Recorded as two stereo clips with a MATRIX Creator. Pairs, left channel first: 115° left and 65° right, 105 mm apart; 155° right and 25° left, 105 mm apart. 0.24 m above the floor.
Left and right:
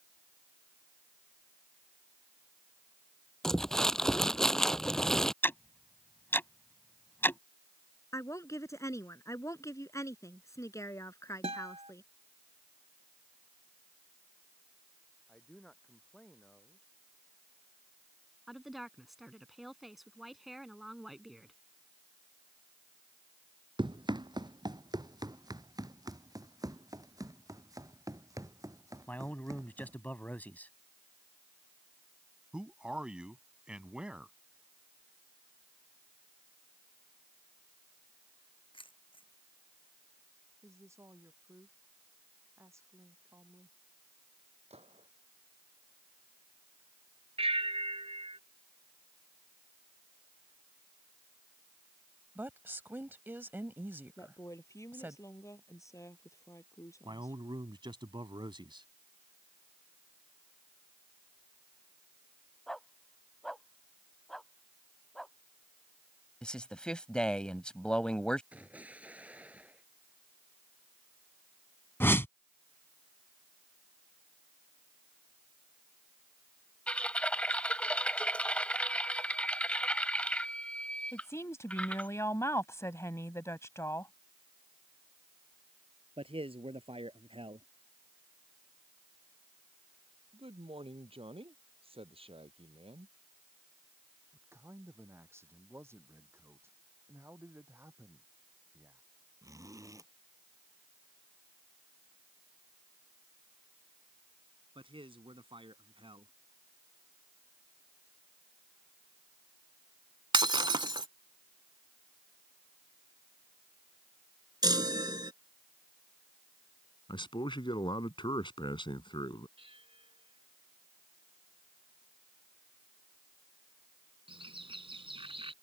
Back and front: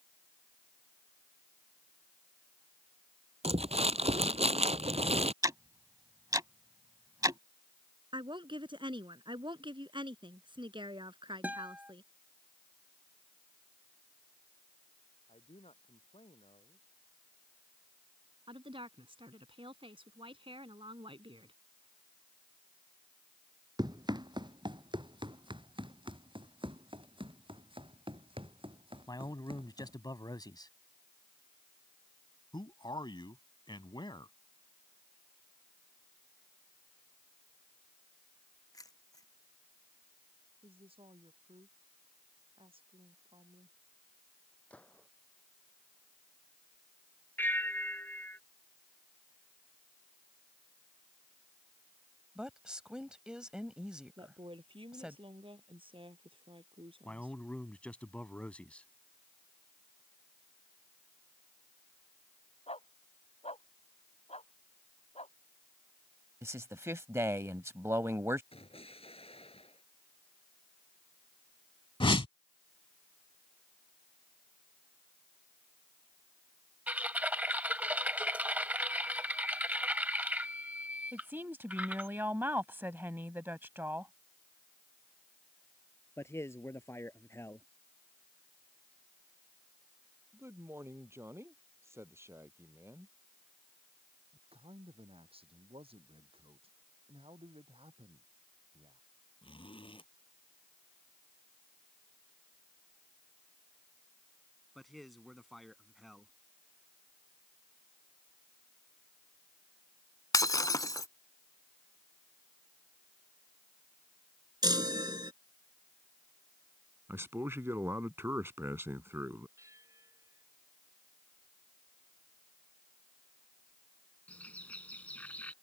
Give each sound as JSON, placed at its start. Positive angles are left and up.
{"t": 3.4, "sound": "crumpling", "azimuth_deg": 25}
{"t": 5.4, "sound": "ticking", "azimuth_deg": 55}
{"t": 8.1, "sound": "a woman speaking", "azimuth_deg": 55}
{"t": 11.4, "sound": "a guitar", "azimuth_deg": -50}
{"t": 15.3, "sound": "a man speaking", "azimuth_deg": -165}
{"t": 18.5, "sound": "a woman speaking", "azimuth_deg": 20}
{"t": 23.8, "sound": "running footsteps", "azimuth_deg": -25}
{"t": 29.1, "sound": "a man speaking", "azimuth_deg": 180}
{"t": 32.5, "sound": "a man speaking", "azimuth_deg": -145}
{"t": 38.7, "sound": "keys jangling", "azimuth_deg": 150}
{"t": 40.6, "sound": "a woman speaking", "azimuth_deg": -5}
{"t": 44.7, "sound": "a gunshot", "azimuth_deg": -80}
{"t": 47.4, "sound": "a bell", "azimuth_deg": -85}
{"t": 52.4, "sound": "a woman speaking", "azimuth_deg": -45}
{"t": 54.2, "sound": "a woman speaking", "azimuth_deg": 50}
{"t": 57.0, "sound": "a man speaking", "azimuth_deg": -85}
{"t": 62.7, "sound": "a dog barking", "azimuth_deg": -160}
{"t": 66.4, "sound": "a man speaking", "azimuth_deg": 40}
{"t": 68.5, "sound": "an explosion", "azimuth_deg": -145}
{"t": 72.0, "sound": "a whoosh", "azimuth_deg": 180}
{"t": 76.9, "sound": "typing on a keyboard", "azimuth_deg": 60}
{"t": 81.1, "sound": "a woman speaking", "azimuth_deg": 75}
{"t": 86.2, "sound": "a man speaking", "azimuth_deg": -95}
{"t": 90.3, "sound": "a man speaking", "azimuth_deg": -40}
{"t": 94.3, "sound": "a man speaking", "azimuth_deg": 0}
{"t": 99.4, "sound": "a zipper", "azimuth_deg": -125}
{"t": 104.8, "sound": "a man speaking", "azimuth_deg": -70}
{"t": 110.3, "sound": "breaking glass", "azimuth_deg": -105}
{"t": 114.6, "sound": "a chime", "azimuth_deg": -20}
{"t": 117.1, "sound": "a man speaking", "azimuth_deg": 85}
{"t": 119.6, "sound": "a bell", "azimuth_deg": -40}
{"t": 124.3, "sound": "a bird", "azimuth_deg": -85}